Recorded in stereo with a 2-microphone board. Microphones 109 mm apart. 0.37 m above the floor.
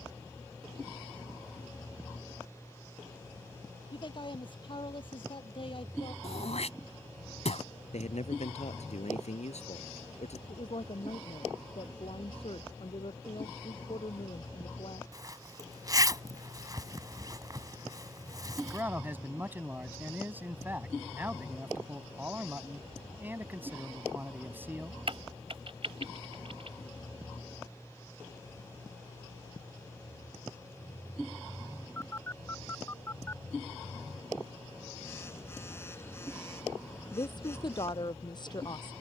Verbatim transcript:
You think I am as powerless as that day I felt? They had never been taught to do anything useful. It's it was like a nightmare, that blind search under the pale three-quarter moon in the black. The grotto has been much enlarged and is, in fact, now big enough to hold all our mutton and a considerable quantity of seal. This was the daughter of Mister Austin.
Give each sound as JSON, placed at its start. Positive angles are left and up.
{"t": 3.9, "sound": "a man speaking", "side_deg": 45}
{"t": 6.2, "sound": "throat clearing", "side_deg": 65}
{"t": 7.9, "sound": "a man speaking", "side_deg": 75}
{"t": 10.5, "sound": "a woman speaking", "side_deg": 55}
{"t": 15.1, "sound": "a zipper", "side_deg": -35}
{"t": 18.6, "sound": "a man speaking", "side_deg": -15}
{"t": 25.1, "sound": "a crack", "side_deg": -55}
{"t": 32.0, "sound": "a phone buzzing", "side_deg": 20}
{"t": 37.1, "sound": "a woman speaking", "side_deg": 40}